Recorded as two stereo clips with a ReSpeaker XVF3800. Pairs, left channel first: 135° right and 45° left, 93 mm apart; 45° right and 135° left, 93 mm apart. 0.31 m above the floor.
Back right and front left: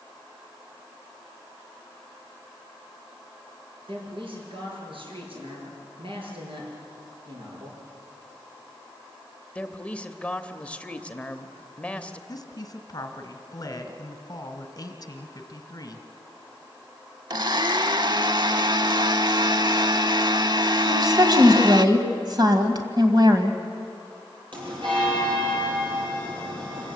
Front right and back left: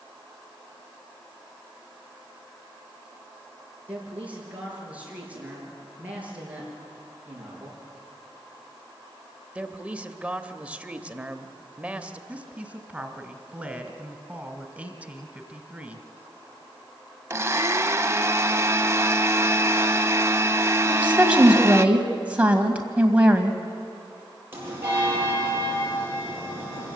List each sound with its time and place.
3.9 s a man speaking: 60° left, 6.5 m
9.6 s a man speaking: straight behind, 0.9 m
12.3 s a woman speaking: 150° right, 1.4 m
17.3 s a blender: 75° left, 0.7 m
20.9 s a woman speaking: 60° left, 2 m
24.5 s a bell: 70° left, 8.5 m